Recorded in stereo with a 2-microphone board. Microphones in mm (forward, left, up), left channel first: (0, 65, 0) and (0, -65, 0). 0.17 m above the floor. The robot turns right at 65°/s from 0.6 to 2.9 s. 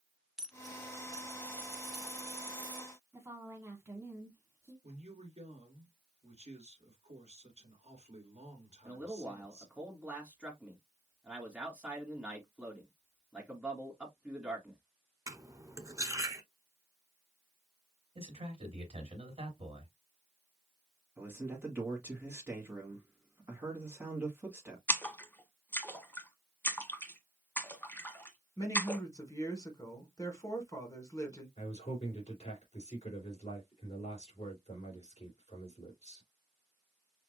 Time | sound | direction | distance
0.4 | a dropped coin | 5° right | 0.7 m
3.1 | a woman speaking | 20° right (ahead or behind) | 1.4 m
4.8 | a man speaking | 50° right (ahead or behind) | 2 m
8.8 | a man speaking | 5° right (ahead or behind) | 1.6 m
15.3 | cutlery clinking | 25° right (ahead or behind) | 0.7 m
18.1 | a man speaking | 45° right (ahead or behind) | 2.5 m
21.2 | a man speaking | 15° right (ahead or behind) | 1.5 m
24.9 | a splash | 15° left (ahead or behind) | 1.0 m
28.6 | a woman speaking | 25° left (ahead or behind) | 1.4 m
31.6 | a man speaking | 55° left (ahead or behind) | 3 m